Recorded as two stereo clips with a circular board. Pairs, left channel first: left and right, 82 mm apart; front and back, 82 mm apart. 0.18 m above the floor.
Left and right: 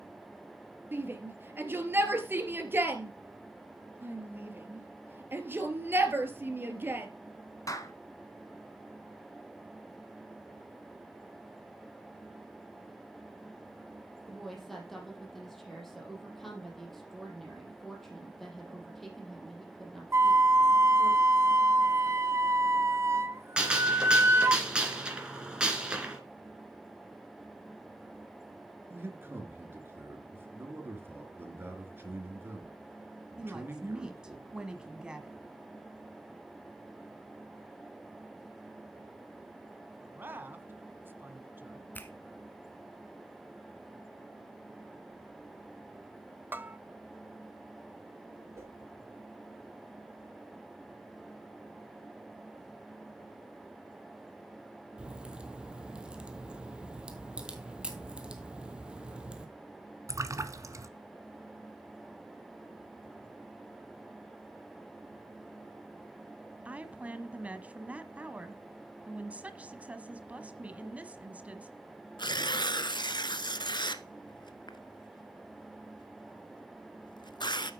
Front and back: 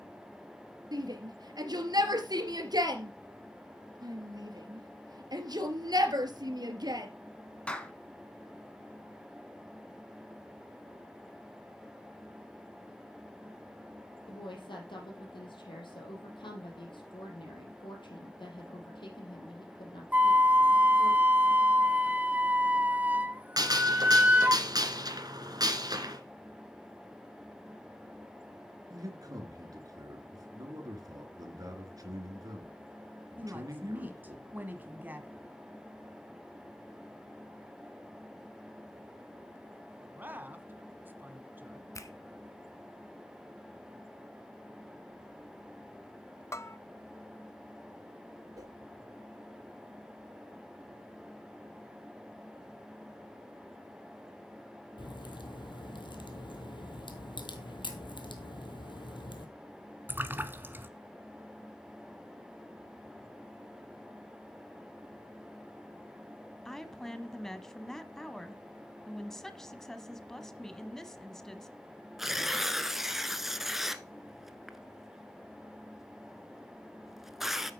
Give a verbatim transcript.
Leaving, and you'll never see me again. I'm leaving, and you'll never see me again. The boy sat doubled with his chair, so overcome by the extraordinary fortune that had overtaken him that he could not speak. He had come, he declared, with no other thought than that of joining them. He likes meat when he can get it. Raft? Exclaimed Jack. Planned the match from that hour, and when such successes blessed me in this instance,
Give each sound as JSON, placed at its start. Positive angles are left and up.
{"t": 0.9, "sound": "a shout", "azimuth_deg": -150, "distance_m": 3.0}
{"t": 7.7, "sound": "a clap", "azimuth_deg": 70, "distance_m": 1.7}
{"t": 14.3, "sound": "a woman speaking", "azimuth_deg": 0, "distance_m": 5.0}
{"t": 20.1, "sound": "a flute", "azimuth_deg": -120, "distance_m": 0.7}
{"t": 23.6, "sound": "a gunshot", "azimuth_deg": -165, "distance_m": 2.5}
{"t": 28.9, "sound": "a man speaking", "azimuth_deg": -150, "distance_m": 3.5}
{"t": 33.4, "sound": "a woman speaking", "azimuth_deg": -155, "distance_m": 1.3}
{"t": 40.0, "sound": "a man speaking", "azimuth_deg": -135, "distance_m": 1.3}
{"t": 42.0, "sound": "a finger snap", "azimuth_deg": 30, "distance_m": 1.4}
{"t": 46.5, "sound": "a bell", "azimuth_deg": -35, "distance_m": 0.5}
{"t": 48.5, "sound": "a whoosh", "azimuth_deg": -145, "distance_m": 2.5}
{"t": 55.0, "sound": "a crack", "azimuth_deg": -10, "distance_m": 1.9}
{"t": 60.1, "sound": "a splash", "azimuth_deg": -125, "distance_m": 0.9}
{"t": 66.7, "sound": "a woman speaking", "azimuth_deg": -75, "distance_m": 1.0}
{"t": 72.2, "sound": "tearing paper", "azimuth_deg": 95, "distance_m": 0.9}